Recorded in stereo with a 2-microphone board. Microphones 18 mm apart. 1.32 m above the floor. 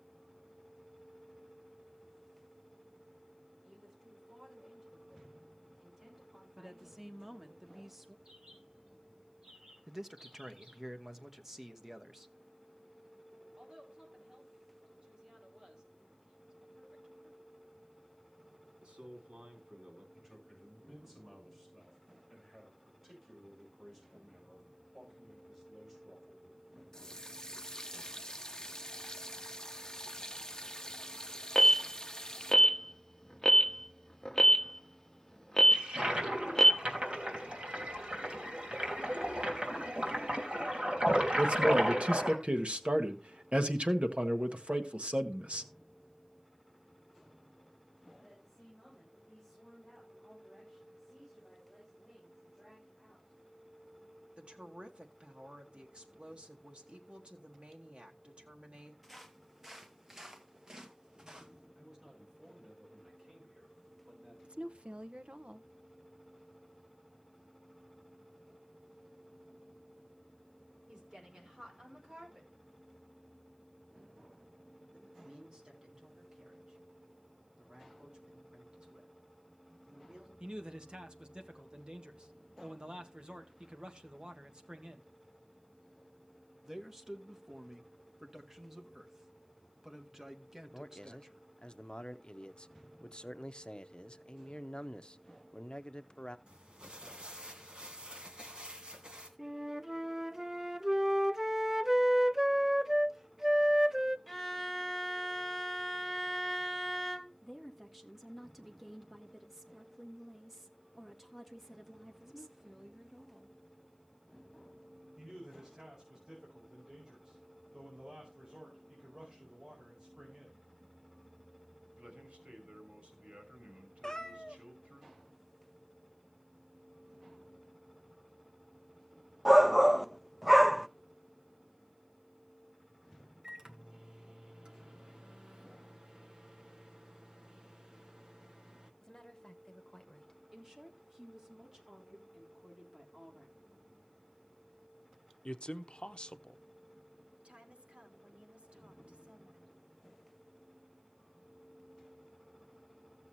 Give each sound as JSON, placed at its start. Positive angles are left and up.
{"t": 3.6, "sound": "a woman speaking", "side_deg": -25, "distance_m": 6.0}
{"t": 6.6, "sound": "a woman speaking", "side_deg": -10, "distance_m": 0.9}
{"t": 8.2, "sound": "a bird", "side_deg": -45, "distance_m": 4.5}
{"t": 9.9, "sound": "a man speaking", "side_deg": -20, "distance_m": 1.2}
{"t": 13.6, "sound": "a woman speaking", "side_deg": -45, "distance_m": 3.5}
{"t": 18.8, "sound": "a man speaking", "side_deg": -70, "distance_m": 3.0}
{"t": 20.1, "sound": "a man speaking", "side_deg": -20, "distance_m": 6.5}
{"t": 26.9, "sound": "a running tap", "side_deg": 25, "distance_m": 0.9}
{"t": 31.6, "sound": "an alarm", "side_deg": 15, "distance_m": 1.1}
{"t": 35.7, "sound": "a toilet flushing", "side_deg": -70, "distance_m": 3.0}
{"t": 41.4, "sound": "a man speaking", "side_deg": -80, "distance_m": 1.4}
{"t": 48.2, "sound": "a woman speaking", "side_deg": -5, "distance_m": 8.0}
{"t": 54.4, "sound": "a woman speaking", "side_deg": -65, "distance_m": 1.5}
{"t": 59.0, "sound": "footsteps", "side_deg": -10, "distance_m": 1.7}
{"t": 61.8, "sound": "a man speaking", "side_deg": -30, "distance_m": 6.5}
{"t": 64.4, "sound": "a woman speaking", "side_deg": -65, "distance_m": 0.8}
{"t": 70.9, "sound": "a woman speaking", "side_deg": -40, "distance_m": 5.0}
{"t": 74.9, "sound": "a man speaking", "side_deg": -45, "distance_m": 4.0}
{"t": 80.4, "sound": "a man speaking", "side_deg": -55, "distance_m": 1.6}
{"t": 86.6, "sound": "a man speaking", "side_deg": -25, "distance_m": 1.6}
{"t": 90.7, "sound": "a man speaking", "side_deg": 55, "distance_m": 0.6}
{"t": 96.5, "sound": "crumpling", "side_deg": -55, "distance_m": 2.5}
{"t": 99.4, "sound": "a flute", "side_deg": -25, "distance_m": 0.6}
{"t": 104.3, "sound": "a violin", "side_deg": 5, "distance_m": 1.1}
{"t": 107.4, "sound": "a woman speaking", "side_deg": -15, "distance_m": 1.9}
{"t": 112.2, "sound": "a woman speaking", "side_deg": -30, "distance_m": 2.5}
{"t": 115.2, "sound": "a man speaking", "side_deg": -35, "distance_m": 4.5}
{"t": 122.0, "sound": "a man speaking", "side_deg": -80, "distance_m": 3.5}
{"t": 124.0, "sound": "a cat meowing", "side_deg": 25, "distance_m": 0.7}
{"t": 129.4, "sound": "a shout", "side_deg": 0, "distance_m": 0.5}
{"t": 133.4, "sound": "a microwave", "side_deg": -45, "distance_m": 1.0}
{"t": 139.0, "sound": "a woman speaking", "side_deg": 25, "distance_m": 1.4}
{"t": 140.5, "sound": "a woman speaking", "side_deg": -30, "distance_m": 3.5}
{"t": 145.4, "sound": "a man speaking", "side_deg": 55, "distance_m": 0.7}
{"t": 147.4, "sound": "a woman speaking", "side_deg": -75, "distance_m": 2.5}